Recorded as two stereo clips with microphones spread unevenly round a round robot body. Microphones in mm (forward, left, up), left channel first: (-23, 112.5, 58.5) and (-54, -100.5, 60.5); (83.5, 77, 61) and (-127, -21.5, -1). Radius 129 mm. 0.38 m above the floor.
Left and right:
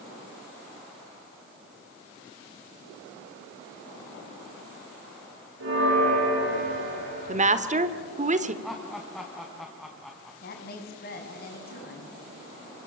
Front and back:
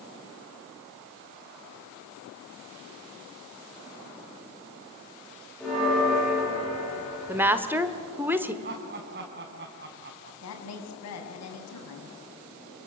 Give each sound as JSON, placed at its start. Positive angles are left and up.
{"t": 5.6, "sound": "a bell", "azimuth_deg": -65, "distance_m": 9.0}
{"t": 7.3, "sound": "a woman speaking", "azimuth_deg": -105, "distance_m": 1.5}
{"t": 8.6, "sound": "laughter", "azimuth_deg": 170, "distance_m": 3.0}
{"t": 10.4, "sound": "a woman speaking", "azimuth_deg": 35, "distance_m": 4.5}